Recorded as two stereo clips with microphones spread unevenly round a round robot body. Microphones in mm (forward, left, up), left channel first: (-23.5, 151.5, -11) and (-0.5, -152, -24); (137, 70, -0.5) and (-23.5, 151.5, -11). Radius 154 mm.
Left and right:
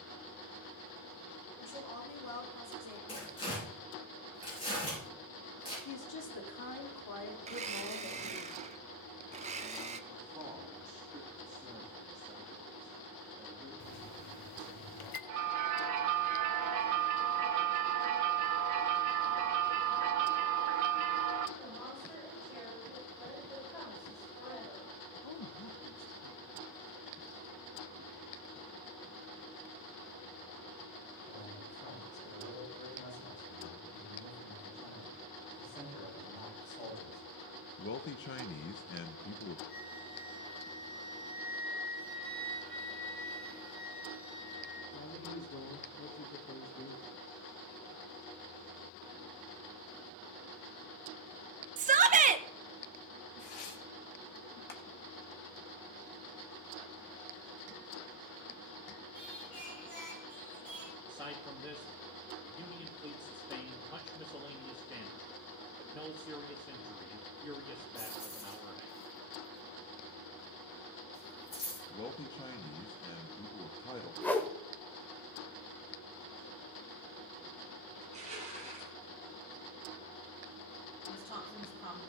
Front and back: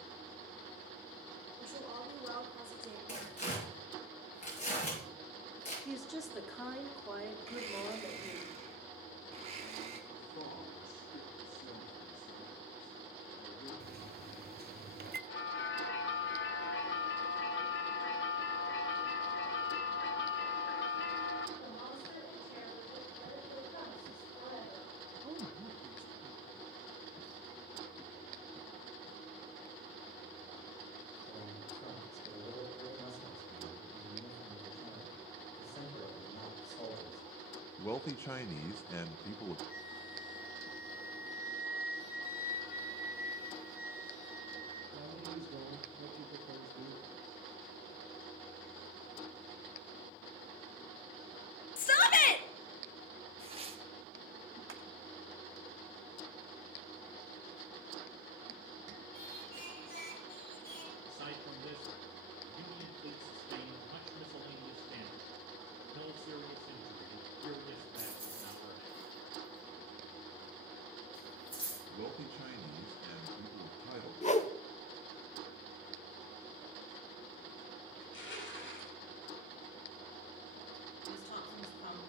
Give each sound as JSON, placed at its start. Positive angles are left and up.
{"t": 1.6, "sound": "a woman speaking", "azimuth_deg": 80, "distance_m": 4.0}
{"t": 3.1, "sound": "tearing paper", "azimuth_deg": 20, "distance_m": 7.5}
{"t": 5.8, "sound": "a woman speaking", "azimuth_deg": 65, "distance_m": 2.5}
{"t": 7.4, "sound": "a blender", "azimuth_deg": -150, "distance_m": 0.6}
{"t": 10.1, "sound": "a man speaking", "azimuth_deg": -10, "distance_m": 2.0}
{"t": 13.8, "sound": "a microwave", "azimuth_deg": 115, "distance_m": 0.9}
{"t": 15.3, "sound": "a bell", "azimuth_deg": -50, "distance_m": 0.7}
{"t": 21.6, "sound": "a woman speaking", "azimuth_deg": 10, "distance_m": 7.5}
{"t": 25.2, "sound": "a woman speaking", "azimuth_deg": 95, "distance_m": 1.0}
{"t": 31.3, "sound": "a man speaking", "azimuth_deg": 25, "distance_m": 7.0}
{"t": 37.8, "sound": "a man speaking", "azimuth_deg": 50, "distance_m": 0.6}
{"t": 39.7, "sound": "a flute", "azimuth_deg": 10, "distance_m": 8.0}
{"t": 44.9, "sound": "a man speaking", "azimuth_deg": 135, "distance_m": 2.5}
{"t": 51.8, "sound": "a shout", "azimuth_deg": -35, "distance_m": 0.7}
{"t": 53.4, "sound": "tearing paper", "azimuth_deg": 95, "distance_m": 2.0}
{"t": 54.7, "sound": "crushing", "azimuth_deg": 155, "distance_m": 2.0}
{"t": 59.1, "sound": "singing", "azimuth_deg": 10, "distance_m": 7.0}
{"t": 61.0, "sound": "a man speaking", "azimuth_deg": -175, "distance_m": 1.3}
{"t": 68.0, "sound": "keys jangling", "azimuth_deg": 35, "distance_m": 6.5}
{"t": 71.9, "sound": "a man speaking", "azimuth_deg": 170, "distance_m": 1.0}
{"t": 74.2, "sound": "a whoosh", "azimuth_deg": 15, "distance_m": 1.0}
{"t": 78.0, "sound": "crushing", "azimuth_deg": -15, "distance_m": 2.5}
{"t": 81.1, "sound": "a woman speaking", "azimuth_deg": 20, "distance_m": 5.5}